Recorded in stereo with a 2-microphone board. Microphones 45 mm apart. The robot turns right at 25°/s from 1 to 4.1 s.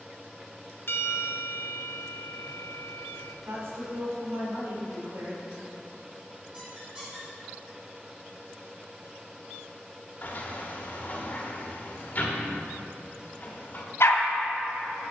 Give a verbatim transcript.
That's the bill for my money to be cleared.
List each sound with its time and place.
0.9 s a bell: 65° left, 1.1 m; by 3.4 s 125° left, 1.1 m
3.5 s a woman speaking: 70° right (ahead or behind), 3 m; by 5.5 s 65° right (ahead or behind), 3 m
6.5 s a squeak: 20° right (ahead or behind), 3.5 m
10.2 s a sliding door: 35° left (ahead or behind), 1.4 m
14.0 s a dog barking: 65° left (ahead or behind), 1.9 m